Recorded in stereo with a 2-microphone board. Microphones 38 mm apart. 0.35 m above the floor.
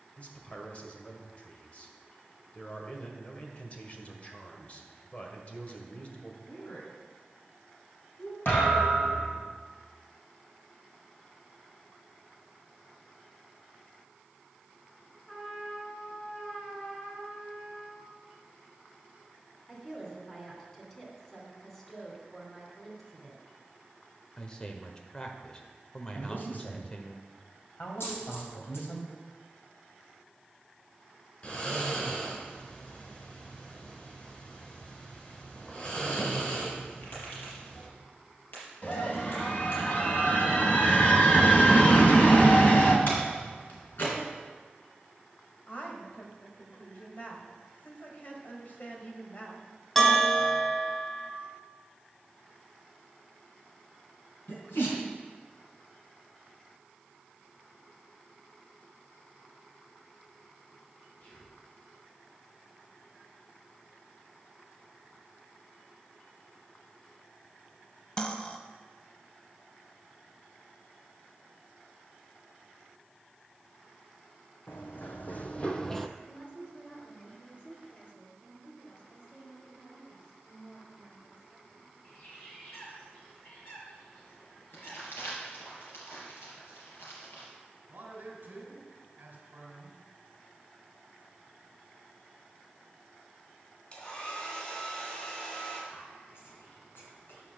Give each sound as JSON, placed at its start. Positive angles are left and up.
{"t": 0.2, "sound": "a man speaking", "side_deg": 40, "distance_m": 1.6}
{"t": 6.5, "sound": "a woman speaking", "side_deg": 45, "distance_m": 3.5}
{"t": 8.4, "sound": "a thud", "side_deg": 65, "distance_m": 5.0}
{"t": 15.3, "sound": "a trumpet", "side_deg": 15, "distance_m": 3.5}
{"t": 19.7, "sound": "a woman speaking", "side_deg": 10, "distance_m": 3.0}
{"t": 24.4, "sound": "a man speaking", "side_deg": 20, "distance_m": 0.8}
{"t": 26.1, "sound": "a man speaking", "side_deg": 55, "distance_m": 2.0}
{"t": 28.0, "sound": "a dropped coin", "side_deg": 85, "distance_m": 4.5}
{"t": 31.4, "sound": "snoring", "side_deg": 35, "distance_m": 3.0}
{"t": 37.0, "sound": "tapping", "side_deg": 65, "distance_m": 4.5}
{"t": 38.8, "sound": "a scream", "side_deg": 45, "distance_m": 2.5}
{"t": 43.1, "sound": "a door slam", "side_deg": 60, "distance_m": 3.0}
{"t": 45.7, "sound": "a woman speaking", "side_deg": 50, "distance_m": 1.9}
{"t": 50.0, "sound": "a bell", "side_deg": 5, "distance_m": 1.4}
{"t": 54.5, "sound": "a sneeze", "side_deg": 70, "distance_m": 4.0}
{"t": 61.2, "sound": "whispering", "side_deg": 40, "distance_m": 3.5}
{"t": 68.2, "sound": "cutlery clinking", "side_deg": 20, "distance_m": 0.9}
{"t": 74.7, "sound": "running footsteps", "side_deg": 60, "distance_m": 1.4}
{"t": 76.2, "sound": "a woman speaking", "side_deg": 40, "distance_m": 3.0}
{"t": 82.0, "sound": "a bird", "side_deg": 60, "distance_m": 5.0}
{"t": 84.7, "sound": "crumpling", "side_deg": 80, "distance_m": 4.5}
{"t": 87.9, "sound": "a man speaking", "side_deg": -55, "distance_m": 2.5}
{"t": 93.9, "sound": "a hair dryer", "side_deg": 35, "distance_m": 3.0}
{"t": 95.9, "sound": "whispering", "side_deg": 70, "distance_m": 3.5}